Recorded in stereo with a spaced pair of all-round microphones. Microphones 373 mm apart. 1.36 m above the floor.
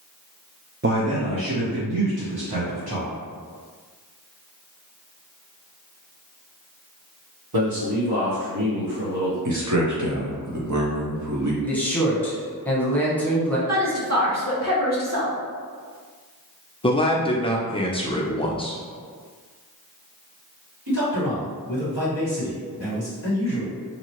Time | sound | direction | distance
0.8 | a man speaking | 30° right (ahead or behind) | 0.6 m
7.5 | a man speaking | 70° right (ahead or behind) | 1.1 m
9.4 | a man speaking | 50° right (ahead or behind) | 0.9 m
11.6 | a man speaking | 5° left (ahead or behind) | 0.8 m
13.7 | a woman speaking | 45° right (ahead or behind) | 1.1 m
16.8 | a man speaking | 15° left (ahead or behind) | 0.5 m
20.9 | a man speaking | 85° right | 1.9 m